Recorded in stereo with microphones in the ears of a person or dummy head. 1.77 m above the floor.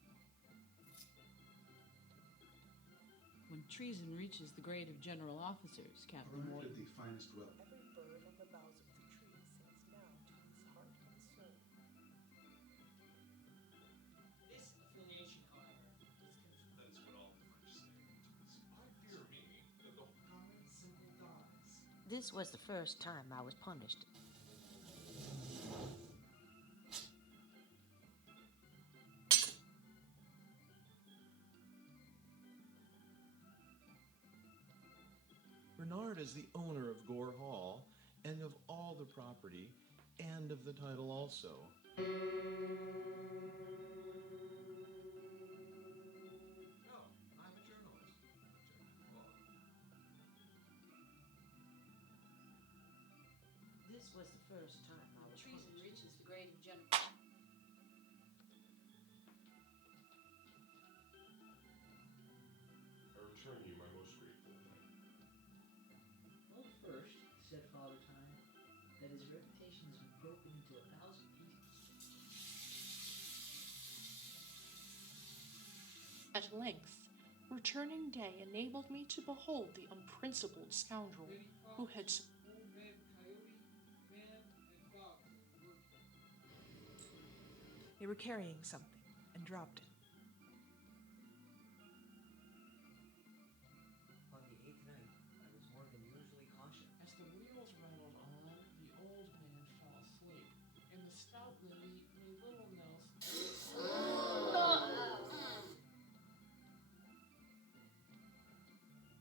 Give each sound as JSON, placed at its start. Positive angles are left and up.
{"t": 0.8, "sound": "keys jangling", "side_deg": 70, "distance_m": 2.0}
{"t": 3.5, "sound": "a woman speaking", "side_deg": 35, "distance_m": 0.8}
{"t": 6.2, "sound": "a man speaking", "side_deg": 60, "distance_m": 8.5}
{"t": 7.6, "sound": "a woman speaking", "side_deg": -35, "distance_m": 3.0}
{"t": 14.4, "sound": "a man speaking", "side_deg": 80, "distance_m": 5.5}
{"t": 16.8, "sound": "a man speaking", "side_deg": 80, "distance_m": 8.0}
{"t": 18.7, "sound": "a man speaking", "side_deg": 55, "distance_m": 6.0}
{"t": 20.2, "sound": "a woman speaking", "side_deg": 75, "distance_m": 9.5}
{"t": 22.1, "sound": "a woman speaking", "side_deg": 15, "distance_m": 0.5}
{"t": 24.1, "sound": "tape being pulled", "side_deg": 0, "distance_m": 3.5}
{"t": 29.3, "sound": "breaking glass", "side_deg": -20, "distance_m": 1.3}
{"t": 35.8, "sound": "a man speaking", "side_deg": -15, "distance_m": 0.7}
{"t": 42.0, "sound": "a piano", "side_deg": 55, "distance_m": 3.0}
{"t": 46.8, "sound": "a man speaking", "side_deg": 55, "distance_m": 7.0}
{"t": 53.8, "sound": "a woman speaking", "side_deg": 65, "distance_m": 1.4}
{"t": 55.2, "sound": "a woman speaking", "side_deg": 85, "distance_m": 6.5}
{"t": 56.9, "sound": "a clap", "side_deg": -30, "distance_m": 1.1}
{"t": 63.1, "sound": "a man speaking", "side_deg": 65, "distance_m": 4.5}
{"t": 66.5, "sound": "a man speaking", "side_deg": 75, "distance_m": 4.5}
{"t": 71.6, "sound": "a running tap", "side_deg": 60, "distance_m": 9.5}
{"t": 76.3, "sound": "a woman speaking", "side_deg": -10, "distance_m": 1.1}
{"t": 81.2, "sound": "a woman speaking", "side_deg": 55, "distance_m": 8.5}
{"t": 86.5, "sound": "a running tap", "side_deg": 25, "distance_m": 8.5}
{"t": 88.0, "sound": "a woman speaking", "side_deg": 5, "distance_m": 0.6}
{"t": 94.3, "sound": "a man speaking", "side_deg": 10, "distance_m": 3.0}
{"t": 97.0, "sound": "a woman speaking", "side_deg": 80, "distance_m": 4.5}
{"t": 103.2, "sound": "a gasp", "side_deg": 20, "distance_m": 2.5}